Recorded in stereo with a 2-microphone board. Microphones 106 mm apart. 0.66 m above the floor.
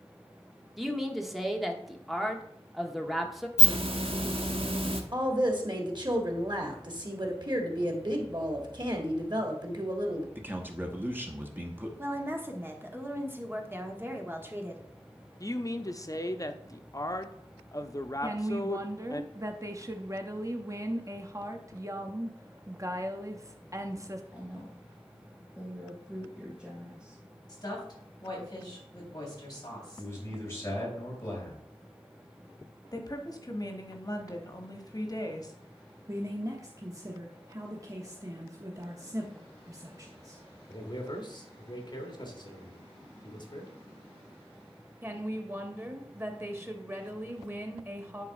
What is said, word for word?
Do you mean to say that the art of the rhapsody? All this made the children laugh to see what appeared to be a big ball of candy develop into a little... The counter-revolution was being put... Well, I must admit, the Ullerans who work there are very well treated. Do you mean to say that the art of the rhapsody... Can we wonder and... that they should readily win a heart young, guileless, and sus... I know. Though you're a brute, you're generous. Stuffed whitefish with oyster sauce. It was neither sad nor glad. They purposed remaining in London only three days. We may next consider how the case stands with our simple receptions. When we averse, great care is necessary. You whispered? Can we wonder that they should readily win a hawk?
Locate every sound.
0.8 s a man speaking: centre (ahead or behind), 1.0 m
3.6 s a hiss: 60° right (ahead or behind), 0.9 m
5.1 s a woman speaking: 45° right (ahead or behind), 1.5 m
10.3 s a man speaking: 20° right (ahead or behind), 1.0 m
12.0 s a woman speaking: 20° right (ahead or behind), 1.1 m
15.4 s a man speaking: 35° left (ahead or behind), 0.6 m
18.2 s a woman speaking: 30° right (ahead or behind), 0.6 m
24.3 s a woman speaking: 5° right (ahead or behind), 2.5 m
27.5 s a woman speaking: 40° left (ahead or behind), 3.5 m
30.0 s a man speaking: 25° left (ahead or behind), 3.5 m
32.9 s a woman speaking: 35° left (ahead or behind), 1.0 m
36.1 s a man speaking: 30° right (ahead or behind), 0.9 m
40.7 s a man speaking: 45° left (ahead or behind), 1.7 m
45.0 s a woman speaking: 25° right (ahead or behind), 1.1 m